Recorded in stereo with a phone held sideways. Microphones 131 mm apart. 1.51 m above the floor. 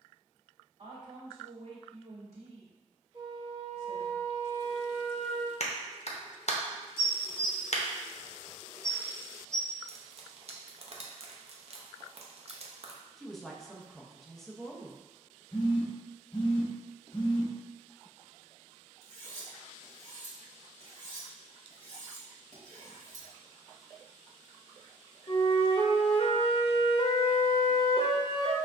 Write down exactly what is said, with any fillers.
I come to awake you indeed. She was like some prophetess of old.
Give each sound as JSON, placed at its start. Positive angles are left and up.
{"t": 0.8, "sound": "a woman speaking", "side_deg": -55, "distance_m": 1.8}
{"t": 3.1, "sound": "a flute", "side_deg": -35, "distance_m": 1.7}
{"t": 5.6, "sound": "a clap", "side_deg": 55, "distance_m": 0.6}
{"t": 7.0, "sound": "dishes clattering", "side_deg": 5, "distance_m": 0.6}
{"t": 9.9, "sound": "frying", "side_deg": -50, "distance_m": 0.6}
{"t": 13.2, "sound": "a woman speaking", "side_deg": 0, "distance_m": 0.7}
{"t": 15.5, "sound": "a phone buzzing", "side_deg": 35, "distance_m": 1.1}
{"t": 19.0, "sound": "cutlery clinking", "side_deg": -60, "distance_m": 1.4}
{"t": 25.3, "sound": "a flute", "side_deg": 45, "distance_m": 0.6}